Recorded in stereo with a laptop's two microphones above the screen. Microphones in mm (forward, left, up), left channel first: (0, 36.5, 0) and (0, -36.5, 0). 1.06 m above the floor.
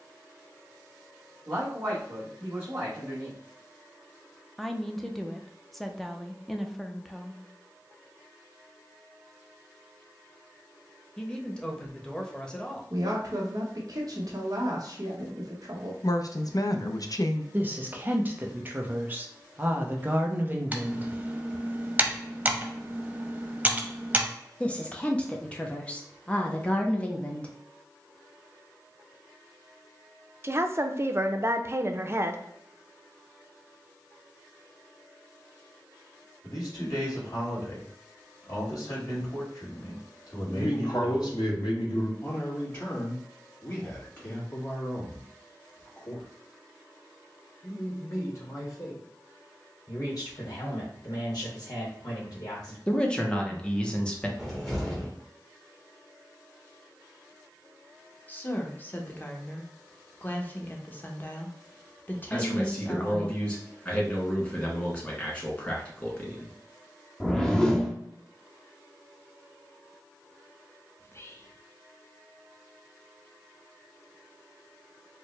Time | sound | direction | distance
1.5 | a man speaking | 25° right (ahead or behind) | 1.2 m
4.6 | a woman speaking | centre (ahead or behind) | 0.5 m
11.2 | a man speaking | 10° left (ahead or behind) | 1.0 m
12.9 | a woman speaking | 55° right (ahead or behind) | 1.0 m
16.0 | a woman speaking | 55° left (ahead or behind) | 0.5 m
17.5 | a woman speaking | 25° right (ahead or behind) | 0.6 m
20.7 | typing on a keyboard | 20° right (ahead or behind) | 0.8 m
24.6 | a woman speaking | 15° left (ahead or behind) | 0.7 m
30.4 | a woman speaking | 35° right (ahead or behind) | 0.5 m
36.4 | a man speaking | 65° left (ahead or behind) | 2 m
40.5 | a man speaking | 70° left (ahead or behind) | 2.0 m
42.2 | a man speaking | 35° left (ahead or behind) | 2 m
47.6 | a man speaking | 40° left (ahead or behind) | 1.7 m
49.9 | a man speaking | 55° left (ahead or behind) | 1.3 m
52.9 | a man speaking | 15° left (ahead or behind) | 0.6 m
54.4 | a cupboard door | centre (ahead or behind) | 1.1 m
58.3 | a woman speaking | 25° left (ahead or behind) | 1.0 m
62.3 | a man speaking | 25° left (ahead or behind) | 1.9 m
67.2 | a whoosh | 10° left (ahead or behind) | 0.7 m
71.0 | whispering | 35° left (ahead or behind) | 0.6 m